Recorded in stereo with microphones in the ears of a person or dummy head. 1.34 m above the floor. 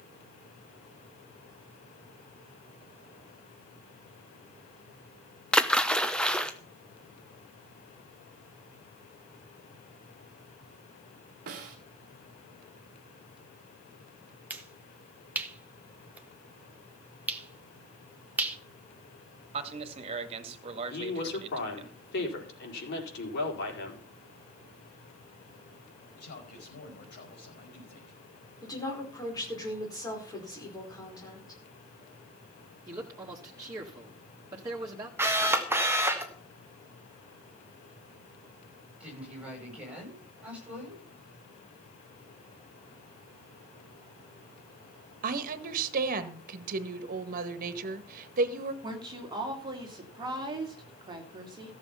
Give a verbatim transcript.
Haughtiness and arrogance were largely he was her prime favorite, and she meant to do well by him. Child gets more and more troublesome, I do think. But do not reproach the dream itself for this evil content. He looked almost cheerful, but there was about... Didn't he write again? Asked William. I understand, continued Old Mother Nature, that you were... Weren't you awfully surprised? Cried Percy.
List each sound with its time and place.
5.5 s a splash: 5° left (ahead or behind), 0.9 m
11.5 s a snare drum: 50° right (ahead or behind), 1.6 m
14.5 s a finger snap: 10° right (ahead or behind), 1.3 m
19.5 s a man speaking: 35° right (ahead or behind), 2.0 m
20.9 s a woman speaking: 65° left (ahead or behind), 4 m
26.1 s a man speaking: 55° left (ahead or behind), 6 m
28.6 s a woman speaking: 20° left (ahead or behind), 5 m
32.9 s a man speaking: 20° right (ahead or behind), 2 m
35.2 s a camera shutter: 10° right (ahead or behind), 1.4 m
39.0 s a woman speaking: 5° right (ahead or behind), 8.5 m
45.2 s a woman speaking: 50° right (ahead or behind), 1.7 m
48.8 s a woman speaking: 25° right (ahead or behind), 2.5 m